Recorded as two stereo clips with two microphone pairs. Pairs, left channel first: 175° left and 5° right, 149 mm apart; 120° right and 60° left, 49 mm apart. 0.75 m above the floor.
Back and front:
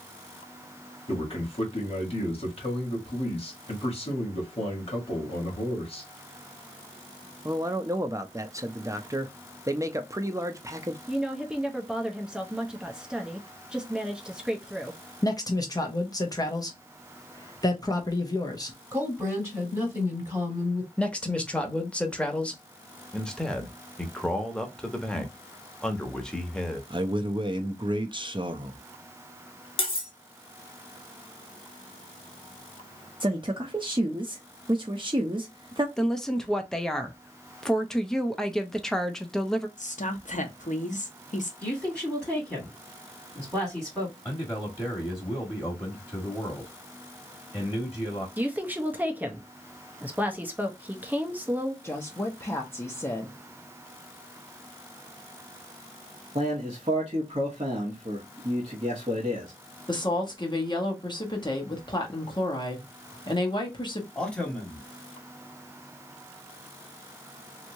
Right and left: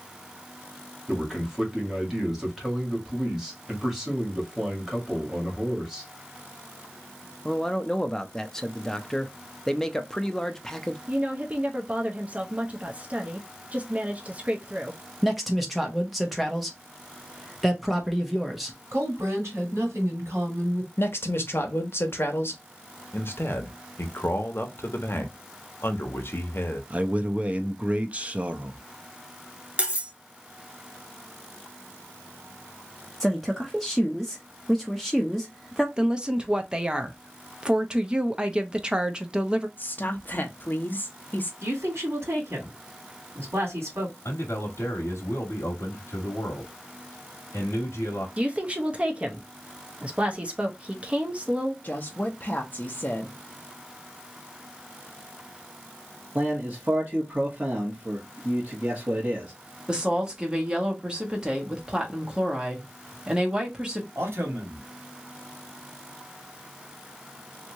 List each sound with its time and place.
1.1 s a man speaking: 140° left, 1.8 m
7.5 s a man speaking: 45° right, 0.5 m
11.1 s a woman speaking: 75° left, 0.7 m
15.2 s a man speaking: 145° left, 0.9 m
18.9 s a woman speaking: 75° left, 2 m
21.0 s a man speaking: 105° right, 0.9 m
23.1 s a man speaking: 100° right, 0.9 m
26.9 s a man speaking: 25° left, 0.6 m
29.8 s cutlery clinking: 125° left, 1.0 m
33.2 s a woman speaking: 25° right, 0.6 m
36.0 s a woman speaking: 95° left, 0.6 m
39.8 s a woman speaking: 165° right, 0.8 m
41.6 s a woman speaking: 90° left, 1.7 m
44.2 s a man speaking: 110° right, 1.1 m
48.4 s a woman speaking: 60° left, 0.8 m
51.8 s a woman speaking: 125° right, 0.7 m
56.4 s a man speaking: 25° left, 1.1 m
59.9 s a woman speaking: 125° left, 1.3 m
64.2 s a man speaking: 95° left, 1.7 m